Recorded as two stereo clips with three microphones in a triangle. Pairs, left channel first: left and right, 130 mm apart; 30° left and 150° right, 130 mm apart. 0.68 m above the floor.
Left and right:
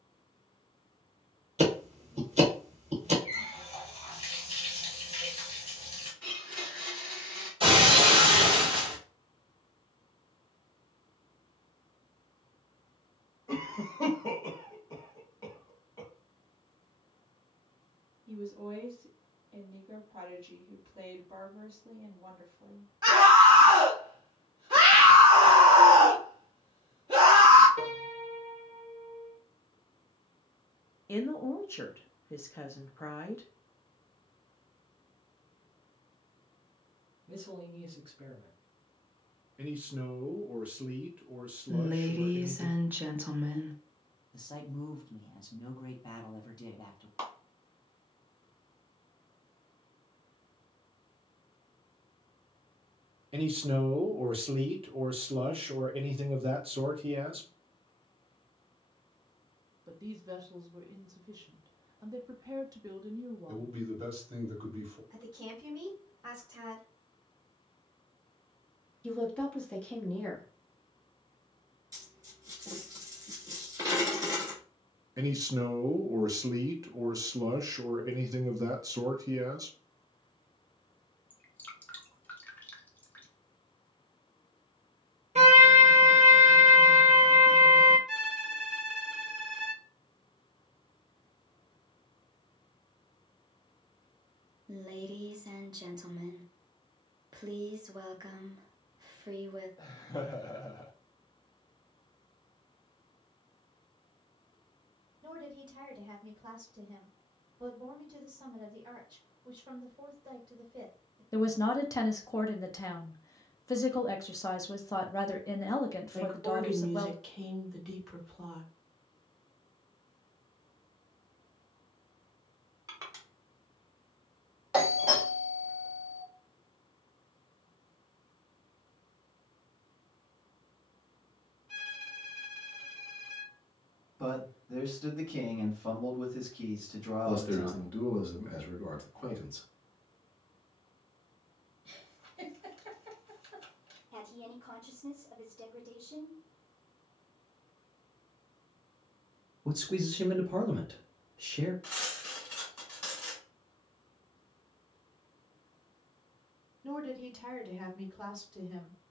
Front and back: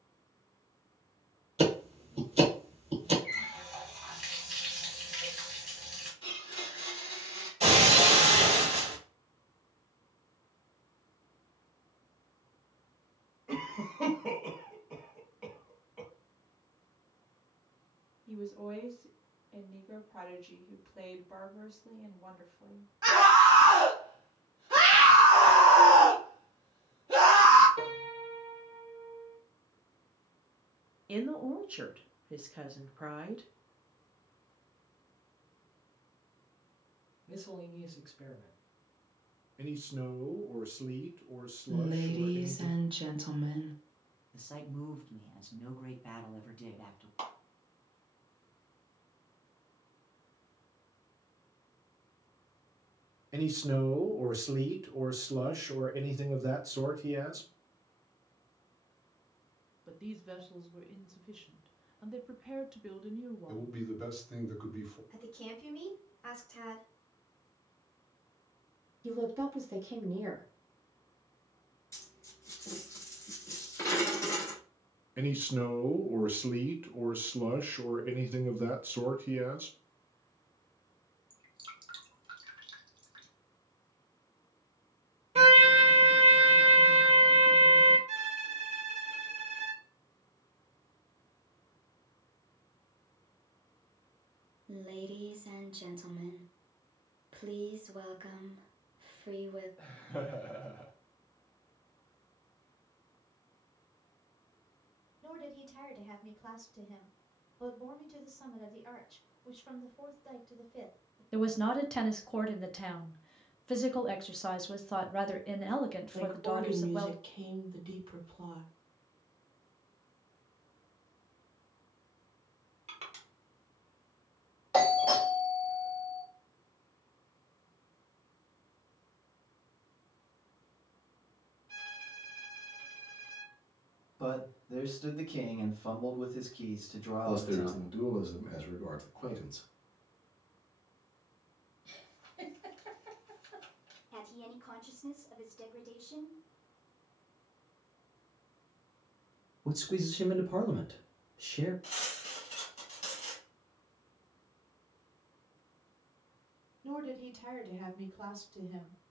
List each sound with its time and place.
1.6 s ticking: 115° right, 0.7 m
3.2 s a running tap: 125° left, 1.1 m
6.2 s a blender: 15° left, 1.5 m
7.6 s breaking glass: 130° right, 0.9 m
13.5 s a cough: 130° left, 1.3 m
18.3 s a woman speaking: 60° right, 1.6 m
23.0 s a scream: 115° right, 0.6 m
27.8 s a piano: 110° right, 0.6 m
31.1 s a woman speaking: 140° left, 0.5 m
37.3 s a man speaking: 60° right, 1.6 m
39.6 s a man speaking: 140° right, 0.5 m
41.7 s a woman speaking: 160° right, 0.6 m
44.3 s a man speaking: 100° left, 0.7 m
47.2 s a clap: 155° right, 1.2 m
53.3 s a man speaking: 95° right, 0.7 m
59.9 s a woman speaking: 70° right, 0.6 m
63.5 s a man speaking: 60° right, 1.3 m
65.1 s a woman speaking: 50° right, 1.3 m
69.0 s a woman speaking: 165° left, 0.9 m
71.9 s a dropped coin: 35° right, 1.1 m
75.2 s a man speaking: 95° right, 0.5 m
81.3 s dripping: 165° left, 0.6 m
85.3 s a trumpet: 115° right, 0.7 m
88.1 s a violin: 175° right, 0.6 m
94.7 s a woman speaking: 130° right, 0.7 m
99.8 s laughter: 95° left, 0.5 m
105.2 s a woman speaking: 60° right, 1.4 m
111.3 s a woman speaking: 110° left, 0.5 m
116.1 s a woman speaking: straight behind, 1.1 m
122.9 s crushing: 150° right, 0.8 m
124.7 s a doorbell: 25° right, 1.2 m
131.7 s a violin: 175° right, 1.4 m
134.2 s a man speaking: 20° left, 1.4 m
137.2 s a man speaking: 25° left, 1.4 m
141.8 s a giggle: 105° right, 1.0 m
144.1 s a woman speaking: 60° right, 1.1 m
149.7 s a man speaking: 115° right, 1.2 m
151.8 s cutlery clinking: 10° left, 1.2 m
156.8 s a woman speaking: 170° right, 1.0 m